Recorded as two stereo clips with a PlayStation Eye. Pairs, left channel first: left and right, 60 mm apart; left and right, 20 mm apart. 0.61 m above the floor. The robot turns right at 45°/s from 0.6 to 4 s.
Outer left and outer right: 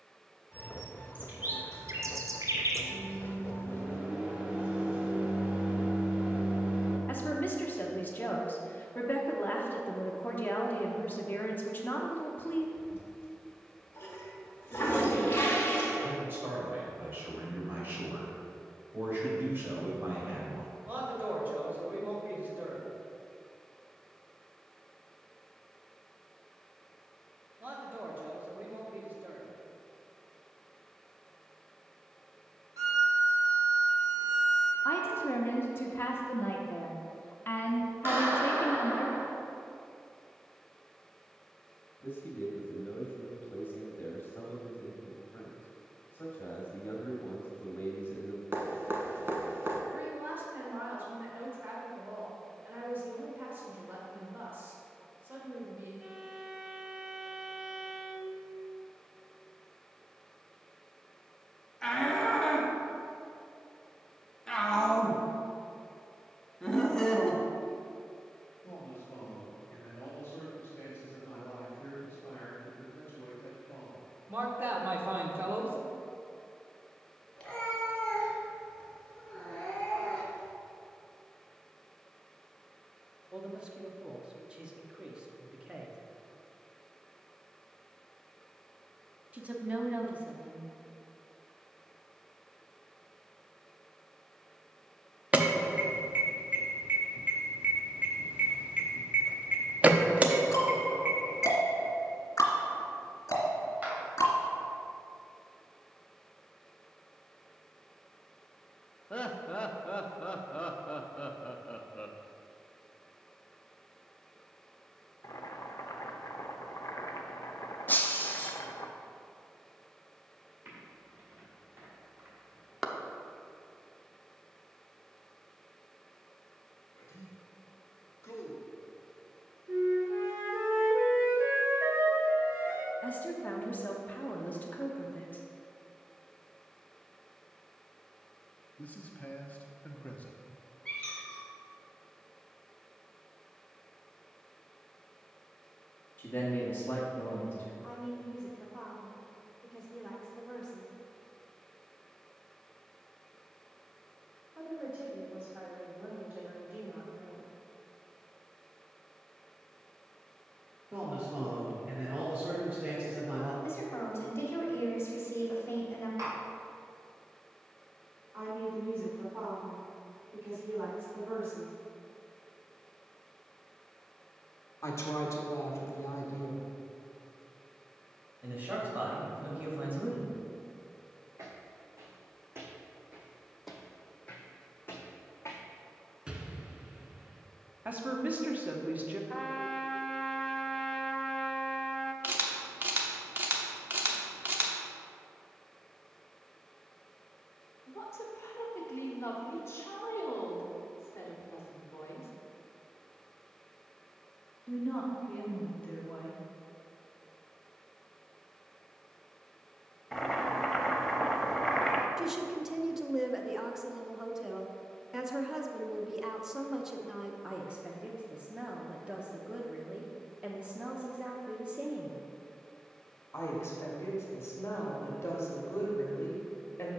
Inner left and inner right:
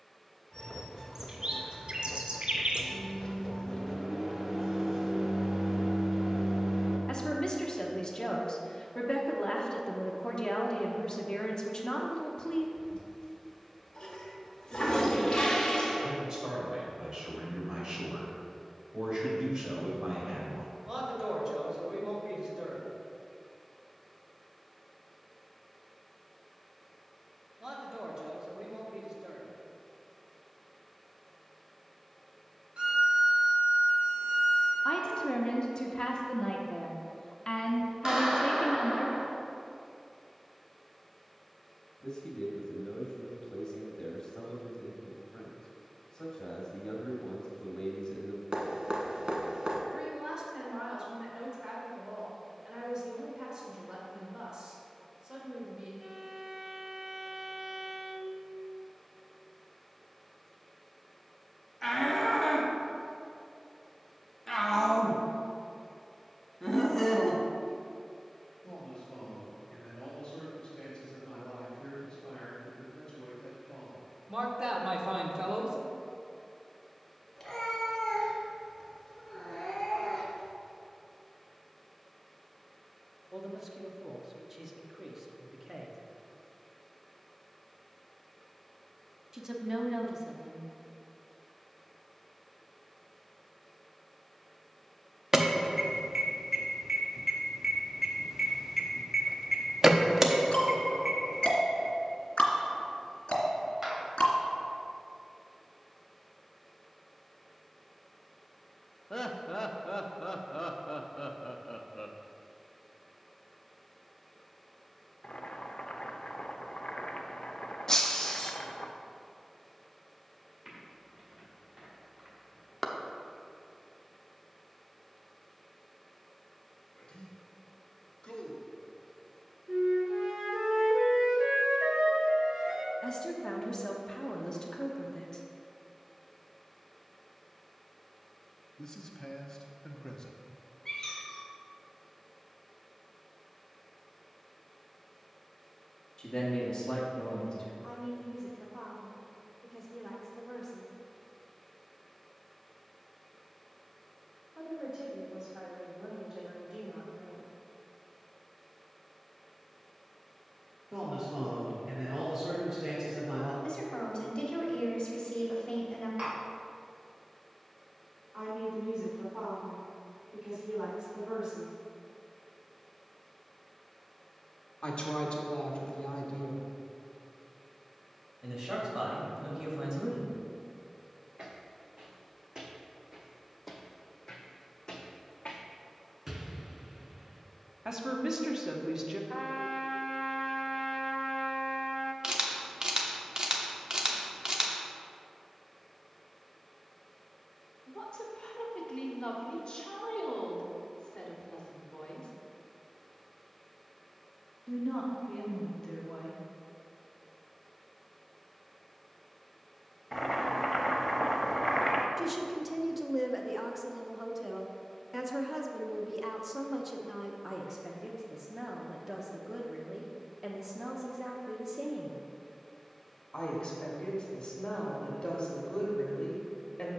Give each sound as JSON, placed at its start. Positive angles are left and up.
{"t": 1.1, "sound": "a bird", "side_deg": -30, "distance_m": 1.4}
{"t": 2.9, "sound": "a microwave", "azimuth_deg": -70, "distance_m": 1.2}
{"t": 7.1, "sound": "a woman speaking", "side_deg": 35, "distance_m": 1.0}
{"t": 12.8, "sound": "a toilet flushing", "side_deg": 40, "distance_m": 2.0}
{"t": 16.0, "sound": "a man speaking", "side_deg": -40, "distance_m": 3.0}
{"t": 20.9, "sound": "a man speaking", "side_deg": -35, "distance_m": 2.0}
{"t": 27.6, "sound": "a man speaking", "side_deg": -35, "distance_m": 1.4}
{"t": 32.8, "sound": "a violin", "side_deg": -75, "distance_m": 2.5}
{"t": 34.9, "sound": "a woman speaking", "side_deg": 40, "distance_m": 0.9}
{"t": 38.0, "sound": "a clap", "side_deg": -45, "distance_m": 1.8}
{"t": 42.0, "sound": "a man speaking", "side_deg": 35, "distance_m": 1.4}
{"t": 48.5, "sound": "dripping", "side_deg": -45, "distance_m": 1.1}
{"t": 49.9, "sound": "a woman speaking", "side_deg": -40, "distance_m": 1.6}
{"t": 56.0, "sound": "a violin", "side_deg": -15, "distance_m": 0.6}
{"t": 61.8, "sound": "a shout", "side_deg": 10, "distance_m": 1.1}
{"t": 68.6, "sound": "a man speaking", "side_deg": 35, "distance_m": 1.8}
{"t": 74.3, "sound": "a man speaking", "side_deg": -35, "distance_m": 1.2}
{"t": 77.4, "sound": "a cat meowing", "side_deg": 15, "distance_m": 2.5}
{"t": 83.3, "sound": "a man speaking", "side_deg": -15, "distance_m": 0.9}
{"t": 89.3, "sound": "a woman speaking", "side_deg": -25, "distance_m": 0.8}
{"t": 95.3, "sound": "an alarm", "side_deg": -25, "distance_m": 0.9}
{"t": 100.5, "sound": "ticking", "side_deg": 75, "distance_m": 2.5}
{"t": 103.8, "sound": "a clap", "side_deg": -30, "distance_m": 2.0}
{"t": 109.1, "sound": "laughter", "side_deg": 20, "distance_m": 0.5}
{"t": 115.2, "sound": "boiling", "side_deg": 85, "distance_m": 0.6}
{"t": 117.9, "sound": "breaking glass", "side_deg": 35, "distance_m": 0.9}
{"t": 120.7, "sound": "typing on a keyboard", "side_deg": -40, "distance_m": 2.0}
{"t": 122.8, "sound": "a clap", "side_deg": -5, "distance_m": 0.7}
{"t": 127.0, "sound": "a man speaking", "side_deg": 55, "distance_m": 1.8}
{"t": 129.7, "sound": "a flute", "side_deg": -40, "distance_m": 1.5}
{"t": 133.0, "sound": "a woman speaking", "side_deg": 30, "distance_m": 0.9}
{"t": 138.8, "sound": "a man speaking", "side_deg": 25, "distance_m": 0.7}
{"t": 140.8, "sound": "a squeak", "side_deg": 20, "distance_m": 2.5}
{"t": 146.2, "sound": "a man speaking", "side_deg": 35, "distance_m": 1.2}
{"t": 147.8, "sound": "a woman speaking", "side_deg": -10, "distance_m": 1.5}
{"t": 154.6, "sound": "a woman speaking", "side_deg": -25, "distance_m": 2.0}
{"t": 160.9, "sound": "a man speaking", "side_deg": -20, "distance_m": 1.7}
{"t": 163.6, "sound": "a woman speaking", "side_deg": 50, "distance_m": 1.6}
{"t": 166.2, "sound": "tapping", "side_deg": -70, "distance_m": 2.5}
{"t": 168.3, "sound": "a woman speaking", "side_deg": -45, "distance_m": 1.8}
{"t": 174.8, "sound": "a woman speaking", "side_deg": 55, "distance_m": 1.3}
{"t": 178.4, "sound": "a man speaking", "side_deg": -30, "distance_m": 2.5}
{"t": 181.4, "sound": "footsteps", "side_deg": -65, "distance_m": 2.5}
{"t": 186.3, "sound": "an explosion", "side_deg": -20, "distance_m": 1.0}
{"t": 187.8, "sound": "a woman speaking", "side_deg": -30, "distance_m": 0.9}
{"t": 189.3, "sound": "a trumpet", "side_deg": 5, "distance_m": 0.5}
{"t": 192.2, "sound": "a camera shutter", "side_deg": -40, "distance_m": 1.0}
{"t": 197.9, "sound": "a woman speaking", "side_deg": 50, "distance_m": 1.3}
{"t": 204.7, "sound": "a woman speaking", "side_deg": 25, "distance_m": 1.0}
{"t": 210.1, "sound": "boiling", "side_deg": 5, "distance_m": 0.9}
{"t": 212.2, "sound": "a woman speaking", "side_deg": -10, "distance_m": 0.7}
{"t": 217.4, "sound": "a woman speaking", "side_deg": -20, "distance_m": 0.8}
{"t": 223.3, "sound": "a woman speaking", "side_deg": 50, "distance_m": 1.3}